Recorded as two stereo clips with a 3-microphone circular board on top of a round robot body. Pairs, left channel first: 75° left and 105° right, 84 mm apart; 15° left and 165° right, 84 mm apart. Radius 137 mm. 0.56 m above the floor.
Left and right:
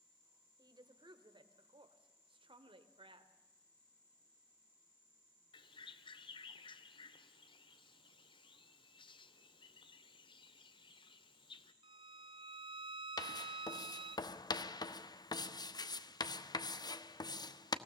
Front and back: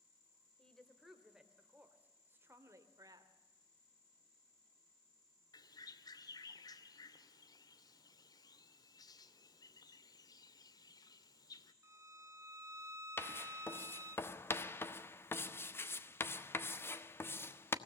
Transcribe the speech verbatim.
He disapproves of it, of course. Strongly, perhaps.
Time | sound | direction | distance
0.6 | a woman speaking | 70° right | 2.5 m
5.5 | a bird | 60° left | 1.5 m
11.8 | a violin | 110° right | 0.7 m
13.2 | writing | 70° left | 1.4 m